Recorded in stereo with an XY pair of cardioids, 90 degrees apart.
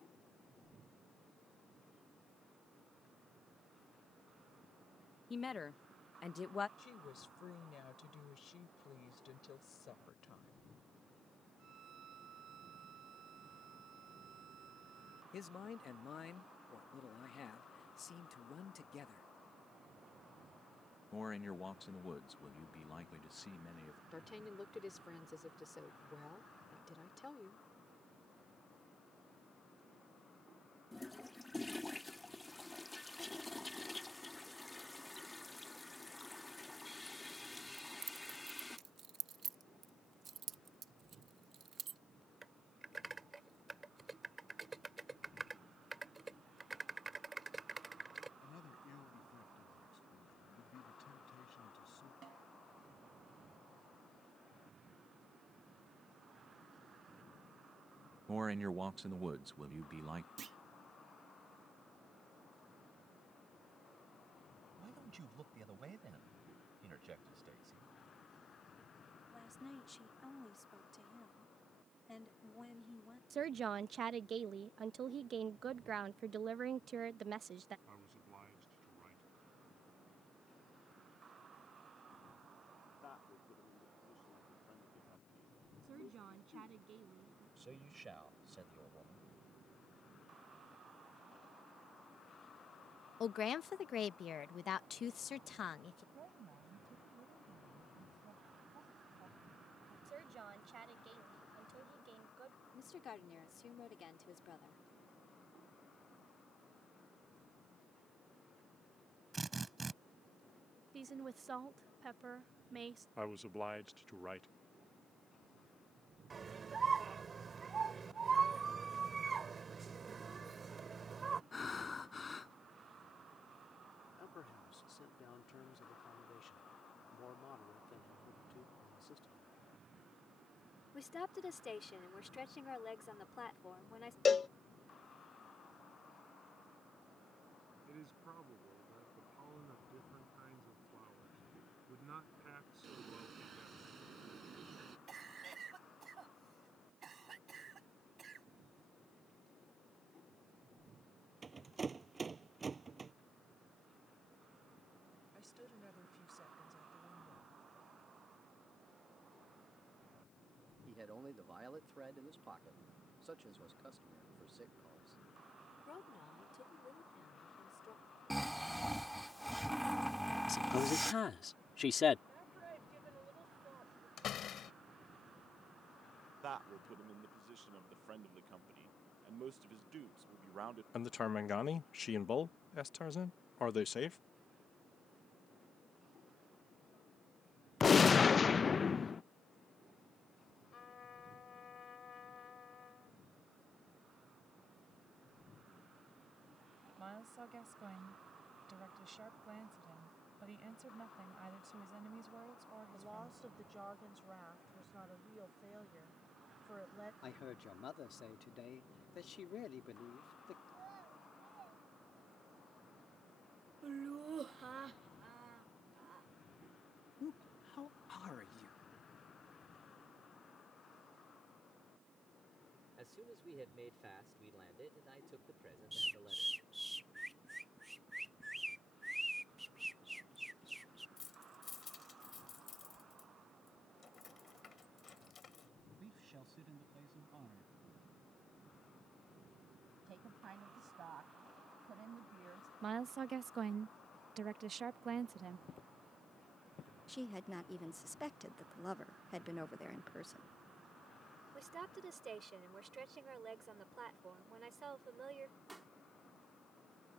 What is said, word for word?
He met her, and did what? She was free now to do as she pleased until supper time. His mind and mine, what little I have, seem to run together. Or in your walks in the woods will you be likely to see many of them. D'Artagnan looked at his friends as if to say, well, what did I tell you? Or in your walks in the woods will you be like... Why don't you look the other way then? Interjected Stacy. Last night she only spoke to him. And when he went... Sir John chatted gaily until he gained good ground for delivering to her the message that... I was obliged to write. That would put him in the position of a friendly husband. Sir John chatted gaily. So you shall, said the old woman. O Graham for the greybeard, without tooths or tongue, if you... Sir John chatted gaily until he gained good... Mister Gardiner soon wrote again to his brother. Seasoned with salt, pepper, mace. I was obliged to write. Sent down terms of accommodation, more moderate than had hitherto been insisted on. We stopped at a station and were stretching our legs on the platform when I... It is probable that the pollen of different kinds of flowers would not pack so well together. Another few seconds at the window. He had only the violet thread in his pocket, such as was customary for sick calls. Grognon took a little pen and struck. Suppose it has, she said. After I'd given a little thought. That will put him in the position of the friend of the company, and most of his dupes will be rounded. And the Tarmangani, she and Bull? asked Tarzan. Are they safe? Myles saw Gascoigne, direct a sharp glance at him, but he answered nothing either to his enemy's words or his The loss of the Jargon's raft was not a real failure, for it led... I heard your mother say today that she really believed the... How are you? As soon as we had made fast, we landed, and I took the present and the letter. Beef shall sit in the place of honor. Take a pint of the stock, put in the beers. Myles saw Gascoigne direct a sharp glance at him. She had not even suspected that the lover had been over there in person. We stopped at a station and were stretching our legs on the platform when I saw a familiar...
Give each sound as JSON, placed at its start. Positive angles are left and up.
{"t": 5.3, "sound": "a woman speaking", "azimuth_deg": 40}
{"t": 6.8, "sound": "a woman speaking", "azimuth_deg": 65}
{"t": 11.6, "sound": "a violin", "azimuth_deg": -70}
{"t": 15.3, "sound": "a man speaking", "azimuth_deg": 55}
{"t": 21.1, "sound": "a man speaking", "azimuth_deg": 30}
{"t": 24.1, "sound": "a woman speaking", "azimuth_deg": 20}
{"t": 30.9, "sound": "a toilet flushing", "azimuth_deg": 15}
{"t": 37.8, "sound": "keys jangling", "azimuth_deg": -60}
{"t": 42.4, "sound": "typing on a keyboard", "azimuth_deg": -30}
{"t": 48.4, "sound": "a man speaking", "azimuth_deg": 70}
{"t": 52.2, "sound": "a snare drum", "azimuth_deg": -65}
{"t": 58.3, "sound": "a man speaking", "azimuth_deg": -30}
{"t": 60.4, "sound": "a clunk", "azimuth_deg": -60}
{"t": 64.8, "sound": "a man speaking", "azimuth_deg": -55}
{"t": 69.3, "sound": "a woman speaking", "azimuth_deg": 20}
{"t": 73.3, "sound": "a woman speaking", "azimuth_deg": -60}
{"t": 77.9, "sound": "a man speaking", "azimuth_deg": -55}
{"t": 83.0, "sound": "a man speaking", "azimuth_deg": 55}
{"t": 85.8, "sound": "a woman speaking", "azimuth_deg": -70}
{"t": 87.6, "sound": "a man speaking", "azimuth_deg": -35}
{"t": 93.2, "sound": "a woman speaking", "azimuth_deg": 60}
{"t": 96.1, "sound": "a woman speaking", "azimuth_deg": -70}
{"t": 100.0, "sound": "a woman speaking", "azimuth_deg": -55}
{"t": 102.7, "sound": "a woman speaking", "azimuth_deg": 60}
{"t": 109.3, "sound": "a drill", "azimuth_deg": -30}
{"t": 110.9, "sound": "a woman speaking", "azimuth_deg": -45}
{"t": 113.2, "sound": "a man speaking", "azimuth_deg": 0}
{"t": 116.3, "sound": "a scream", "azimuth_deg": -45}
{"t": 121.5, "sound": "breathing", "azimuth_deg": 35}
{"t": 124.1, "sound": "a man speaking", "azimuth_deg": 60}
{"t": 130.9, "sound": "a woman speaking", "azimuth_deg": 35}
{"t": 134.2, "sound": "a cowbell", "azimuth_deg": 45}
{"t": 137.9, "sound": "a man speaking", "azimuth_deg": -50}
{"t": 142.8, "sound": "a bird", "azimuth_deg": -60}
{"t": 145.1, "sound": "a cough", "azimuth_deg": -55}
{"t": 151.4, "sound": "a rattle", "azimuth_deg": -40}
{"t": 155.3, "sound": "a woman speaking", "azimuth_deg": -15}
{"t": 160.9, "sound": "a man speaking", "azimuth_deg": -30}
{"t": 165.9, "sound": "a woman speaking", "azimuth_deg": 50}
{"t": 168.3, "sound": "snoring", "azimuth_deg": -5}
{"t": 170.5, "sound": "a man speaking", "azimuth_deg": 50}
{"t": 172.3, "sound": "a woman speaking", "azimuth_deg": -50}
{"t": 174.2, "sound": "a door slam", "azimuth_deg": 70}
{"t": 176.4, "sound": "a man speaking", "azimuth_deg": -65}
{"t": 180.9, "sound": "a man speaking", "azimuth_deg": 50}
{"t": 187.8, "sound": "a gunshot", "azimuth_deg": 40}
{"t": 190.7, "sound": "a trumpet", "azimuth_deg": 50}
{"t": 197.0, "sound": "a woman speaking", "azimuth_deg": -40}
{"t": 202.9, "sound": "a woman speaking", "azimuth_deg": -15}
{"t": 207.2, "sound": "a man speaking", "azimuth_deg": 65}
{"t": 210.7, "sound": "a child speaking", "azimuth_deg": -65}
{"t": 213.8, "sound": "laughter", "azimuth_deg": -55}
{"t": 217.2, "sound": "a man speaking", "azimuth_deg": 60}
{"t": 223.0, "sound": "a man speaking", "azimuth_deg": -25}
{"t": 225.9, "sound": "a bird", "azimuth_deg": -10}
{"t": 231.2, "sound": "keys jangling", "azimuth_deg": 50}
{"t": 236.0, "sound": "a man speaking", "azimuth_deg": -45}
{"t": 240.1, "sound": "a woman speaking", "azimuth_deg": -65}
{"t": 242.8, "sound": "a woman speaking", "azimuth_deg": -60}
{"t": 245.7, "sound": "footsteps", "azimuth_deg": 60}
{"t": 247.1, "sound": "a woman speaking", "azimuth_deg": 5}
{"t": 251.5, "sound": "a woman speaking", "azimuth_deg": -50}
{"t": 255.7, "sound": "a pop", "azimuth_deg": -20}